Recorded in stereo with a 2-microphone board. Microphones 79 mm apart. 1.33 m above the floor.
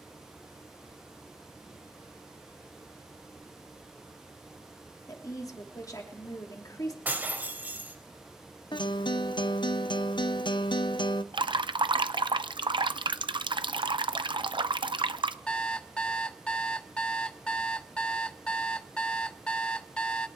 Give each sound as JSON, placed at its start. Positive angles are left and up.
{"t": 5.1, "sound": "a woman speaking", "side_deg": 45, "distance_m": 3.0}
{"t": 7.0, "sound": "breaking glass", "side_deg": -20, "distance_m": 2.5}
{"t": 8.7, "sound": "a guitar", "side_deg": 65, "distance_m": 0.6}
{"t": 11.3, "sound": "dripping", "side_deg": -70, "distance_m": 0.6}
{"t": 15.5, "sound": "an alarm clock", "side_deg": 10, "distance_m": 0.6}